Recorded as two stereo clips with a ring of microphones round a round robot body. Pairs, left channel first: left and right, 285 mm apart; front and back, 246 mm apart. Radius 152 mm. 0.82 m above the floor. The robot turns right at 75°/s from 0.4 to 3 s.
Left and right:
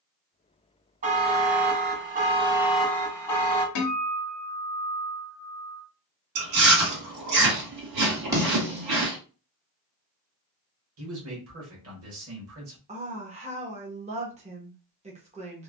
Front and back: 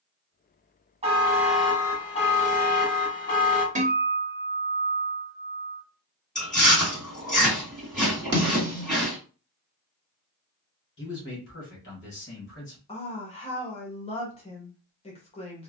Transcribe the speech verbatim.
He was made perfect on this same principle. Ah, how I loved him! exclaimed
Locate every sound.
1.0 s a buzzer: 135° right, 1.0 m; by 3.6 s 15° left, 1.0 m
3.8 s a guitar: 120° left, 0.6 m
6.3 s chewing: 90° right, 2 m
8.3 s a snare drum: 165° right, 1.4 m
11.0 s a man speaking: 50° right, 1.4 m
12.9 s a woman speaking: 45° right, 0.9 m